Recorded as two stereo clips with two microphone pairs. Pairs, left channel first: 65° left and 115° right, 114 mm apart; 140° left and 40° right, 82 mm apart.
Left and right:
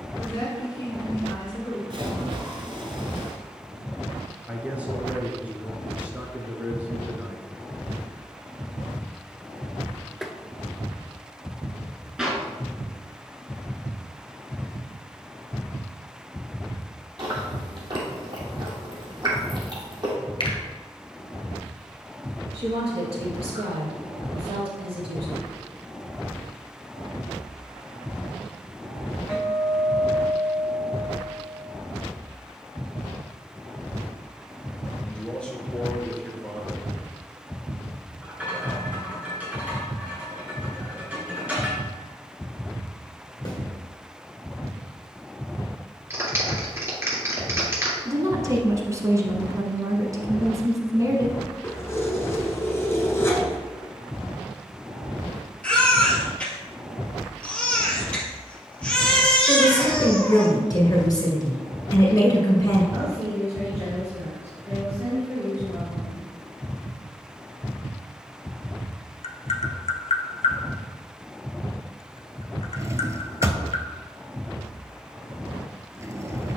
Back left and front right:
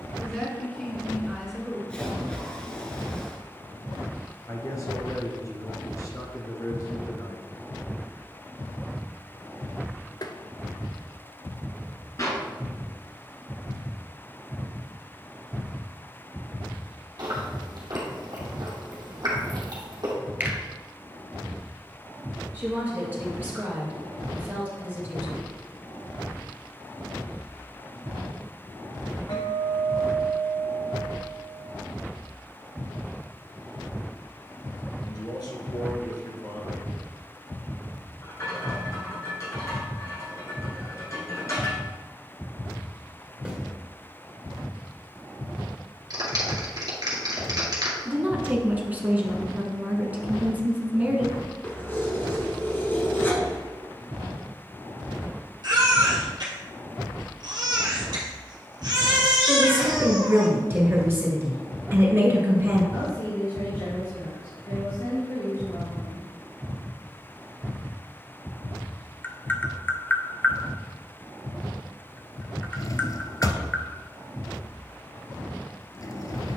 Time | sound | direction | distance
0.2 | a woman speaking | 80° left | 1.8 m
1.9 | a splash | 145° right | 1.0 m
4.5 | a man speaking | 170° left | 1.5 m
10.2 | tapping | 155° left | 0.5 m
12.2 | a clap | 160° left | 1.7 m
17.2 | chewing | 70° right | 2.5 m
20.4 | a finger snap | 25° left | 1.7 m
22.5 | a woman speaking | 100° right | 3.5 m
29.3 | a guitar | 165° left | 2.5 m
35.0 | a man speaking | 145° left | 1.8 m
38.2 | a rattle | 175° left | 2 m
43.5 | a snare drum | 30° left | 1.7 m
46.1 | a clap | 55° right | 2 m
48.0 | a woman speaking | 90° right | 1.2 m
51.6 | keys jangling | 105° left | 1.2 m
55.6 | a baby crying | 15° right | 1.8 m
59.5 | a woman speaking | 15° left | 2.0 m
62.9 | a woman speaking | 175° left | 3 m
69.2 | tapping | 75° left | 0.6 m
72.8 | a drawer | straight behind | 0.6 m